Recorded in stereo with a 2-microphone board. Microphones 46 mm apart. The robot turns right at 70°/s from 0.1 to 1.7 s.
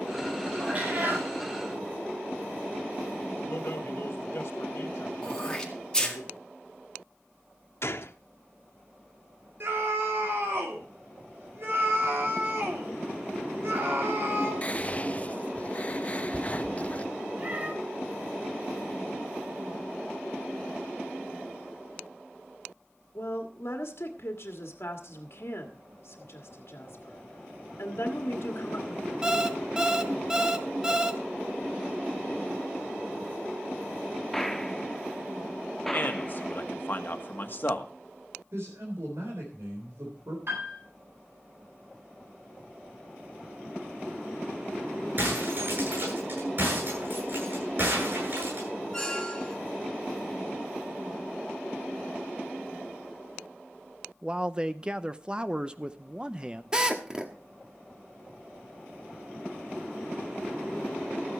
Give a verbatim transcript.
Well, let us take pictures as fast as we can, suggested Jasper. And then when we do come up... And see what I can find out for myself. His emblematic name, the Burp... While they gather flowers with one hand.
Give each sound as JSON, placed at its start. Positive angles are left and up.
{"t": 0.6, "sound": "a cat meowing", "azimuth_deg": -160, "distance_m": 7.5}
{"t": 3.5, "sound": "a man speaking", "side_deg": 65, "distance_m": 2.5}
{"t": 5.2, "sound": "throat clearing", "side_deg": 20, "distance_m": 1.8}
{"t": 7.8, "sound": "a gunshot", "side_deg": 65, "distance_m": 0.7}
{"t": 9.6, "sound": "a scream", "side_deg": -55, "distance_m": 2.5}
{"t": 14.6, "sound": "whispering", "side_deg": 25, "distance_m": 0.6}
{"t": 17.4, "sound": "a cat meowing", "side_deg": -30, "distance_m": 1.8}
{"t": 23.1, "sound": "a woman speaking", "side_deg": 60, "distance_m": 1.6}
{"t": 29.2, "sound": "an alarm clock", "side_deg": -10, "distance_m": 1.0}
{"t": 34.3, "sound": "a gunshot", "side_deg": 10, "distance_m": 0.6}
{"t": 35.9, "sound": "a man speaking", "side_deg": 40, "distance_m": 1.5}
{"t": 38.5, "sound": "a man speaking", "side_deg": -75, "distance_m": 3.5}
{"t": 40.5, "sound": "a piano", "side_deg": -55, "distance_m": 9.0}
{"t": 45.2, "sound": "breaking glass", "side_deg": -45, "distance_m": 9.5}
{"t": 48.9, "sound": "a squeak", "side_deg": 10, "distance_m": 1.8}
{"t": 54.2, "sound": "a man speaking", "side_deg": -20, "distance_m": 0.6}
{"t": 56.7, "sound": "a drill", "side_deg": -20, "distance_m": 1.3}